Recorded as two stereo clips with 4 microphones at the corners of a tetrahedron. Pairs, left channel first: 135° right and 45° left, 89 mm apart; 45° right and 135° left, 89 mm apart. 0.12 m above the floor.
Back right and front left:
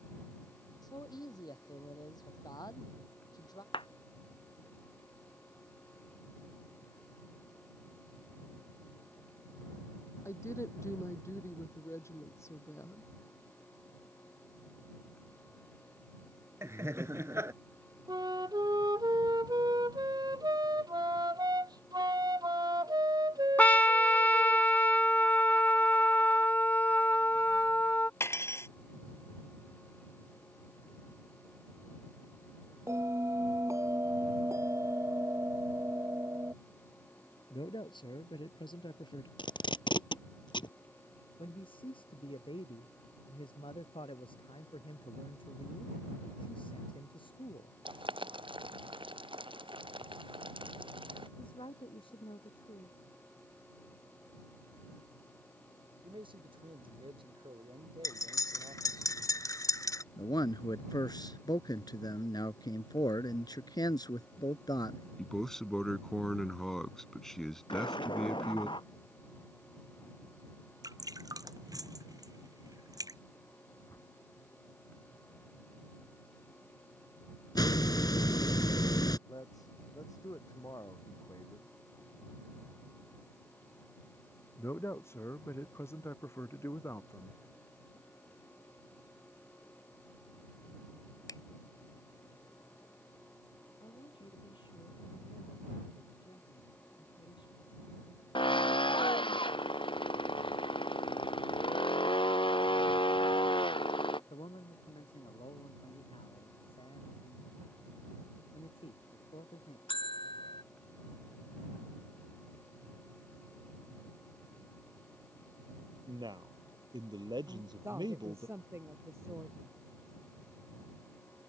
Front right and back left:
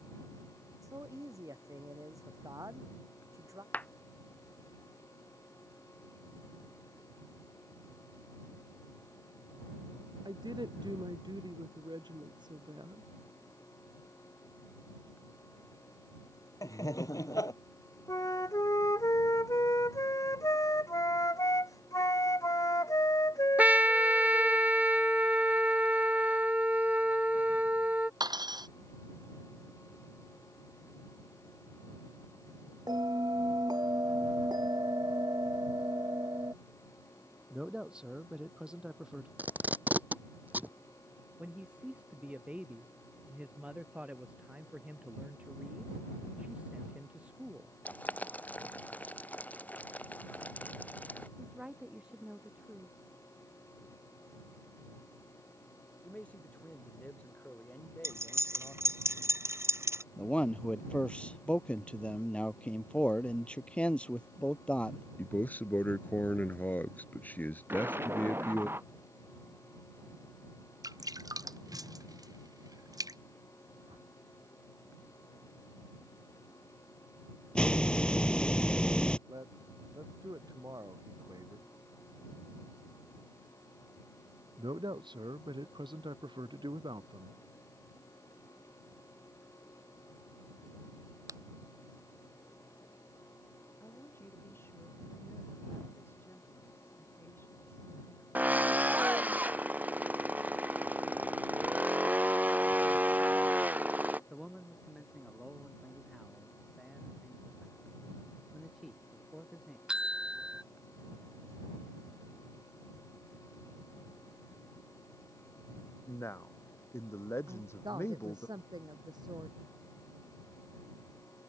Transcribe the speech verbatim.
So easy a thing it is with God to drop. I didn't do my duty with the regiment so bad. No doubt, sir, but at present I prefer... When he ceased to be a baby, and his mother thought it was time for him to learn to read, she sent him to school. He's right that you should know the truth. You may see the twins, Nibs and Curly, any day going to an office. The one who had first spoken to them now came forward and shook hands with both Dot. He boasts about her corn and hogs, but she is deaf to the appeal. Let's, let's do it tomorrow, he quavered. No doubt, sir, but at present I prefer to do without them. I want you to be sure and remember about this gentleman who The woman was commencing a low and plaintive howl, fan and painful back, when the chief put forth his hand. Now, in the legends of Mabel, it was something of the sort.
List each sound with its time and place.
0.8 s a man speaking: 175° right
3.7 s a clap: 115° right
10.2 s a woman speaking: 170° left
16.6 s laughter: 5° right
18.1 s a flute: 5° left
23.6 s a trumpet: straight behind
28.2 s cutlery clinking: 165° left
32.9 s a bell: 100° left
37.5 s a man speaking: 145° right
39.4 s tape being pulled: 155° right
41.4 s a man speaking: 150° right
47.9 s boiling: 30° left
51.4 s a woman speaking: 145° right
56.0 s a man speaking: 30° left
58.0 s cutlery clinking: 175° right
60.2 s a man speaking: 120° right
65.2 s a man speaking: 60° right
67.7 s an explosion: 160° right
70.8 s dripping: 90° left
73.8 s a whoosh: 170° left
77.5 s a hiss: 120° right
79.3 s a man speaking: straight behind
84.6 s a man speaking: 165° left
91.3 s a finger snap: straight behind
93.8 s a woman speaking: 105° right
98.3 s a drill: 155° right
104.3 s a man speaking: 135° right
109.9 s a bell: 145° right
116.1 s a man speaking: 15° left
117.5 s a woman speaking: 105° left